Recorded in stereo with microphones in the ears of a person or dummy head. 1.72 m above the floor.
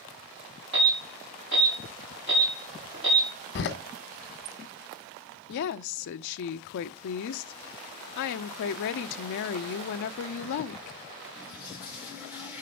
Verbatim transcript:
"Yes," said she, quite pleased. "I am quite ready to marry you whenever you like."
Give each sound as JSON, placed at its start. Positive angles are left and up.
{"t": 0.7, "sound": "an alarm", "side_deg": -55, "distance_m": 6.0}
{"t": 3.5, "sound": "a door slam", "side_deg": 55, "distance_m": 1.4}
{"t": 5.5, "sound": "a woman speaking", "side_deg": 65, "distance_m": 0.6}
{"t": 11.3, "sound": "a toilet flushing", "side_deg": -5, "distance_m": 1.8}